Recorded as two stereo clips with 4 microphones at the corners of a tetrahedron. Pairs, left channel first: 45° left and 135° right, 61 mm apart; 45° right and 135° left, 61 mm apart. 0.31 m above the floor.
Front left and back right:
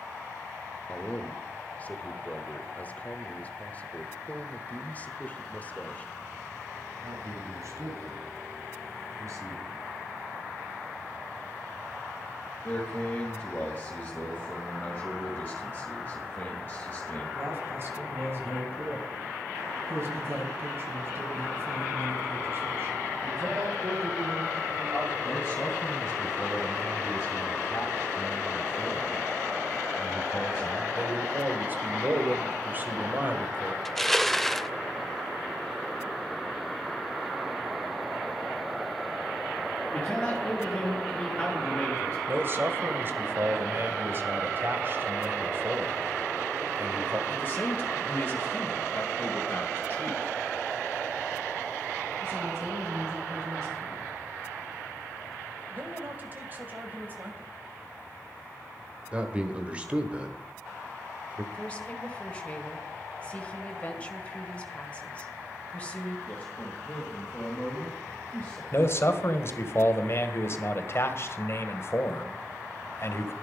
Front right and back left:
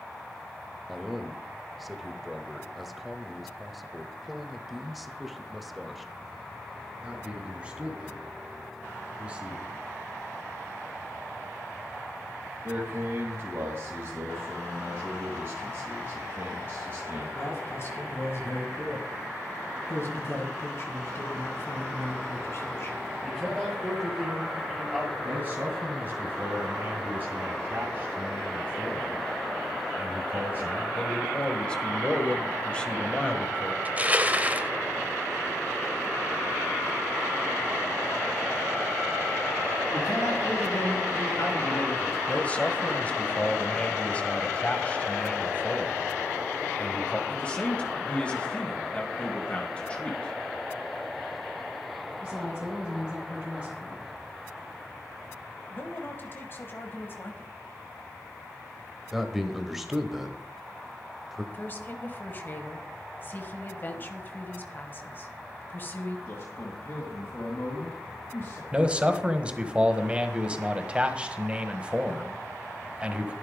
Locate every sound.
0.9 s a man speaking: 45° left, 1.0 m
7.0 s a man speaking: 155° right, 3 m
12.6 s a man speaking: 100° left, 2.5 m
17.3 s a man speaking: 85° right, 3.5 m
23.2 s a man speaking: 135° right, 8.5 m
25.2 s a man speaking: 85° left, 2.5 m
31.0 s a man speaking: 105° right, 1.4 m
33.9 s crushing: 130° left, 0.5 m
39.9 s a man speaking: 35° right, 3.5 m
42.3 s a man speaking: 100° right, 1.4 m
47.3 s a man speaking: 10° left, 1.8 m
52.2 s a woman speaking: 155° right, 5.5 m
55.7 s a man speaking: 85° right, 2 m
59.1 s a man speaking: 145° right, 1.2 m
61.5 s a woman speaking: 10° right, 1.6 m
66.3 s a man speaking: 15° right, 2.5 m
68.7 s a man speaking: 70° left, 1.3 m